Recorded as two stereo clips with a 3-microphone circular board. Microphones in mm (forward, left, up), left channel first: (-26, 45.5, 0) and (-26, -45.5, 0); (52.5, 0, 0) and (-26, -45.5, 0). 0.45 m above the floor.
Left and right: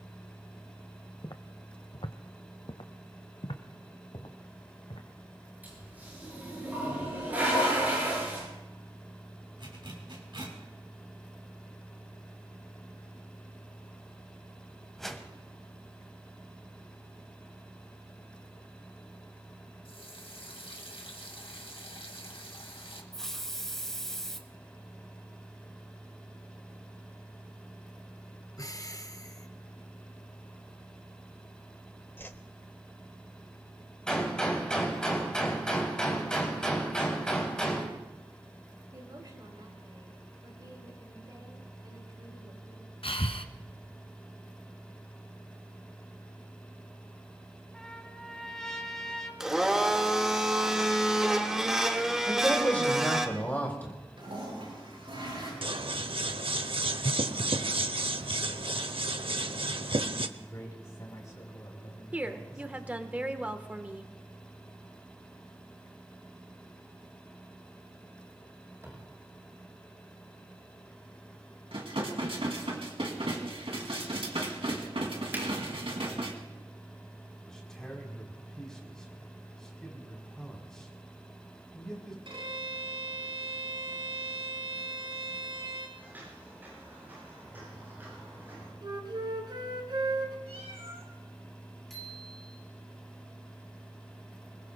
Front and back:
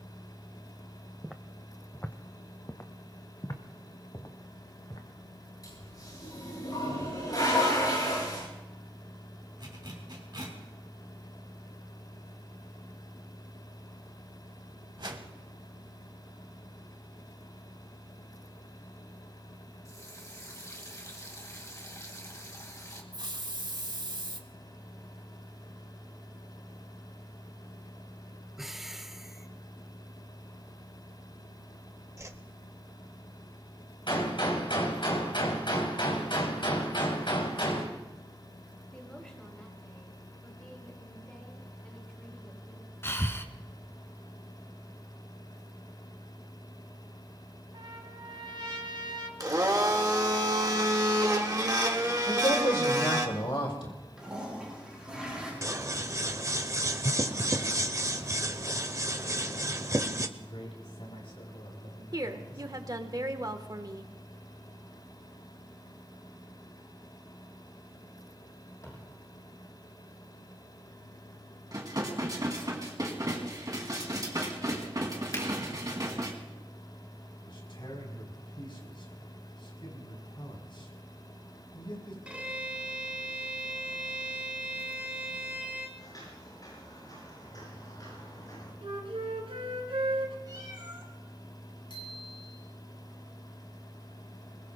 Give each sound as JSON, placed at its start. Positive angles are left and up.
{"t": 1.2, "sound": "footsteps", "azimuth_deg": 125, "distance_m": 0.8}
{"t": 5.6, "sound": "a toilet flushing", "azimuth_deg": -20, "distance_m": 10.0}
{"t": 9.6, "sound": "a zipper", "azimuth_deg": -115, "distance_m": 3.5}
{"t": 15.0, "sound": "a whoosh", "azimuth_deg": 175, "distance_m": 1.4}
{"t": 19.9, "sound": "a running tap", "azimuth_deg": 85, "distance_m": 1.7}
{"t": 23.1, "sound": "a hiss", "azimuth_deg": 175, "distance_m": 1.2}
{"t": 28.6, "sound": "breathing", "azimuth_deg": 125, "distance_m": 0.6}
{"t": 32.2, "sound": "a whoosh", "azimuth_deg": 155, "distance_m": 0.7}
{"t": 34.1, "sound": "a gunshot", "azimuth_deg": 10, "distance_m": 3.5}
{"t": 38.9, "sound": "a woman speaking", "azimuth_deg": -50, "distance_m": 4.5}
{"t": 43.0, "sound": "breathing", "azimuth_deg": 90, "distance_m": 1.0}
{"t": 47.7, "sound": "a trumpet", "azimuth_deg": 175, "distance_m": 1.3}
{"t": 49.4, "sound": "a blender", "azimuth_deg": -175, "distance_m": 1.4}
{"t": 52.3, "sound": "a man speaking", "azimuth_deg": 20, "distance_m": 2.0}
{"t": 54.2, "sound": "a toilet flushing", "azimuth_deg": -70, "distance_m": 8.0}
{"t": 55.6, "sound": "scissors", "azimuth_deg": -95, "distance_m": 0.8}
{"t": 60.4, "sound": "a man speaking", "azimuth_deg": 35, "distance_m": 6.0}
{"t": 62.1, "sound": "a woman speaking", "azimuth_deg": -155, "distance_m": 1.0}
{"t": 68.8, "sound": "a thud", "azimuth_deg": -30, "distance_m": 5.5}
{"t": 71.7, "sound": "dishes clattering", "azimuth_deg": -100, "distance_m": 2.5}
{"t": 75.3, "sound": "a finger snap", "azimuth_deg": -25, "distance_m": 4.0}
{"t": 77.4, "sound": "a man speaking", "azimuth_deg": 5, "distance_m": 4.5}
{"t": 82.2, "sound": "a violin", "azimuth_deg": -75, "distance_m": 4.5}
{"t": 86.0, "sound": "footsteps", "azimuth_deg": -20, "distance_m": 9.0}
{"t": 88.8, "sound": "a flute", "azimuth_deg": -130, "distance_m": 1.6}
{"t": 90.5, "sound": "a cat meowing", "azimuth_deg": -105, "distance_m": 2.5}
{"t": 91.9, "sound": "a bicycle bell", "azimuth_deg": 0, "distance_m": 7.5}